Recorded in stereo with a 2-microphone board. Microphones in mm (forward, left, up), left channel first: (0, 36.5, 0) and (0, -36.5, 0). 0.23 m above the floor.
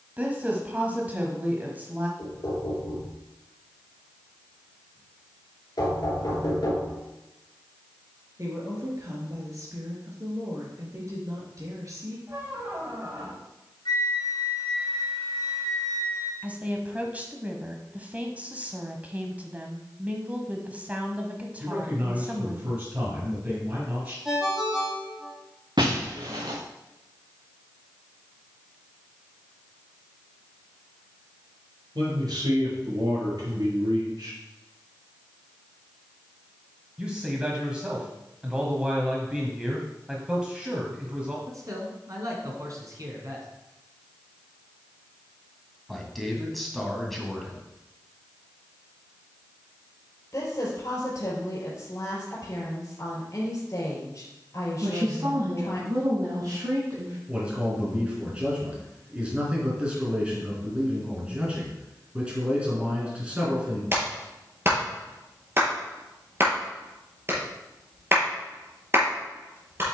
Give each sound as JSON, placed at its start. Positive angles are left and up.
{"t": 0.2, "sound": "a woman speaking", "side_deg": -25, "distance_m": 1.2}
{"t": 2.2, "sound": "knocking", "side_deg": 65, "distance_m": 3.5}
{"t": 8.4, "sound": "a woman speaking", "side_deg": -45, "distance_m": 3.5}
{"t": 12.3, "sound": "a squeak", "side_deg": -40, "distance_m": 4.5}
{"t": 13.8, "sound": "a flute", "side_deg": 70, "distance_m": 4.0}
{"t": 16.4, "sound": "a woman speaking", "side_deg": -20, "distance_m": 1.2}
{"t": 21.6, "sound": "a man speaking", "side_deg": -30, "distance_m": 4.0}
{"t": 24.2, "sound": "a ringtone", "side_deg": -5, "distance_m": 4.0}
{"t": 25.8, "sound": "breaking glass", "side_deg": -80, "distance_m": 2.5}
{"t": 31.9, "sound": "a man speaking", "side_deg": -70, "distance_m": 4.5}
{"t": 37.0, "sound": "a man speaking", "side_deg": -15, "distance_m": 1.3}
{"t": 41.5, "sound": "a man speaking", "side_deg": -50, "distance_m": 2.5}
{"t": 45.9, "sound": "a man speaking", "side_deg": 0, "distance_m": 2.0}
{"t": 50.3, "sound": "a woman speaking", "side_deg": 45, "distance_m": 4.0}
{"t": 54.8, "sound": "a woman speaking", "side_deg": -55, "distance_m": 2.0}
{"t": 57.3, "sound": "a man speaking", "side_deg": -15, "distance_m": 3.0}
{"t": 63.9, "sound": "a clap", "side_deg": -35, "distance_m": 3.5}